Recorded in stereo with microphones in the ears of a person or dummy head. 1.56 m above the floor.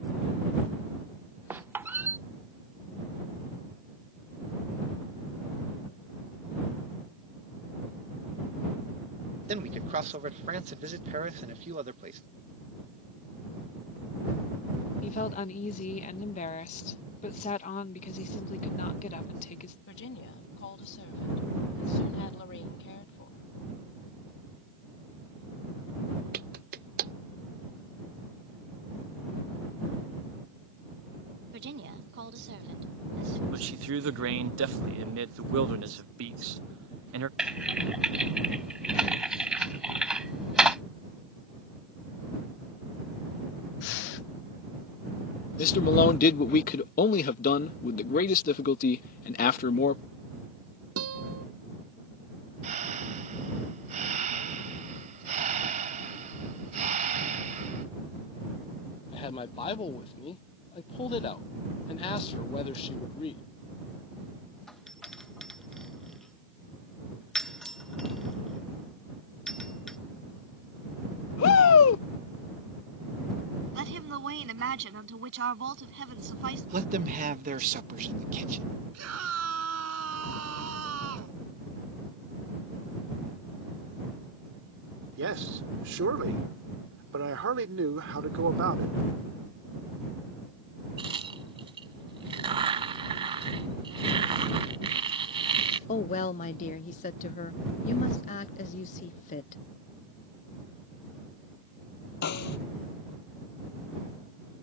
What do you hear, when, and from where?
1.5 s a squeak: 5° right (ahead or behind)
9.5 s a man speaking: 40° right (ahead or behind)
15.0 s a woman speaking: 35° left (ahead or behind)
19.9 s a woman speaking: 65° left (ahead or behind)
26.3 s a clap: 55° right (ahead or behind)
31.5 s a woman speaking: 60° right (ahead or behind)
33.5 s a man speaking: 70° right (ahead or behind)
37.4 s typing on a keyboard: 5° right (ahead or behind)
43.8 s breathing: 65° left (ahead or behind)
45.6 s a man speaking: 50° left (ahead or behind)
51.0 s a guitar: 80° right
52.6 s breathing: 40° right (ahead or behind)
59.1 s a man speaking: 30° left (ahead or behind)
64.7 s a doorbell: centre (ahead or behind)
71.4 s a shout: 65° left (ahead or behind)
73.8 s a woman speaking: 70° right (ahead or behind)
76.7 s a man speaking: 45° right (ahead or behind)
78.9 s a scream: 80° right
85.2 s a man speaking: 65° right (ahead or behind)
91.0 s a crack: 25° right (ahead or behind)
95.9 s a woman speaking: 40° left (ahead or behind)
102.2 s a snare drum: 60° left (ahead or behind)